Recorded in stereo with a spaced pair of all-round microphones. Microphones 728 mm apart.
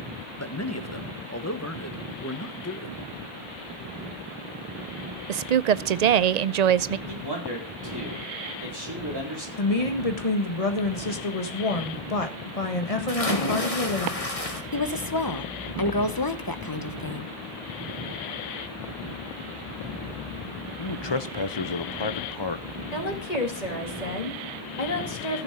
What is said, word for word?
but many of them, although learned, were not good. The spook of today enjoys me. Wondered, too, if she would understand. The meeting between the brother and sister was warm, but by an effort on the part of the lady. He was a swell, and girls like that kind of thing. We were trespassers in a private park. Now look here, sir, I said. I don't stir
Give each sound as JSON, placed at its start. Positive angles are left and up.
{"t": 0.4, "sound": "a man speaking", "side_deg": 20, "distance_m": 1.2}
{"t": 5.3, "sound": "a woman speaking", "side_deg": -65, "distance_m": 0.6}
{"t": 7.1, "sound": "a man speaking", "side_deg": -30, "distance_m": 4.0}
{"t": 9.6, "sound": "a woman speaking", "side_deg": 50, "distance_m": 1.7}
{"t": 13.1, "sound": "a splash", "side_deg": 50, "distance_m": 1.7}
{"t": 14.7, "sound": "a woman speaking", "side_deg": 30, "distance_m": 1.0}
{"t": 20.8, "sound": "a man speaking", "side_deg": 35, "distance_m": 0.8}
{"t": 22.9, "sound": "a woman speaking", "side_deg": 60, "distance_m": 2.0}